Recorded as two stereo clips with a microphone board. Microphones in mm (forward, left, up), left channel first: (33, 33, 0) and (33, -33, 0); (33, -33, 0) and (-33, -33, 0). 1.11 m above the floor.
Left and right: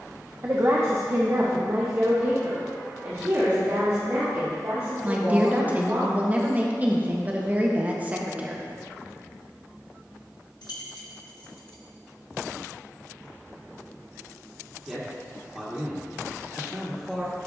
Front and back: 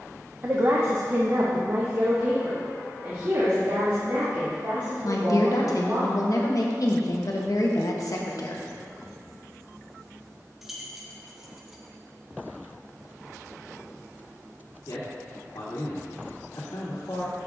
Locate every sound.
0.4 s a woman speaking: 135° right, 0.8 m; by 6.0 s 130° right, 3.5 m
5.0 s a woman speaking: 25° right, 1.4 m
10.6 s keys jangling: 95° left, 1.4 m
14.9 s a man speaking: 10° right, 1.8 m